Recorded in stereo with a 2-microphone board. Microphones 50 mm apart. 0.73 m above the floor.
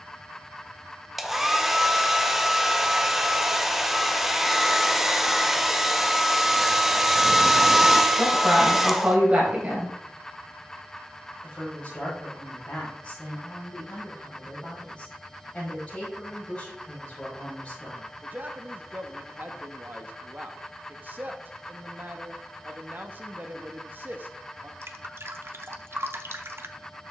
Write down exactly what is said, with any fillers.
Don't cry. I'll call you back again. The fur was darker on their backs than on the underpart of their bodies, and their tapering bushy tails were almost black. The Japanese government had been wise throughout, except in the matter of announcing that it would insist on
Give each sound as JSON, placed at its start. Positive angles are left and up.
{"t": 1.2, "sound": "a hair dryer", "side_deg": -5, "distance_m": 0.6}
{"t": 8.2, "sound": "a woman speaking", "side_deg": -25, "distance_m": 3.5}
{"t": 11.4, "sound": "a woman speaking", "side_deg": 30, "distance_m": 4.5}
{"t": 18.2, "sound": "a man speaking", "side_deg": -40, "distance_m": 0.8}
{"t": 24.8, "sound": "dripping", "side_deg": -50, "distance_m": 0.6}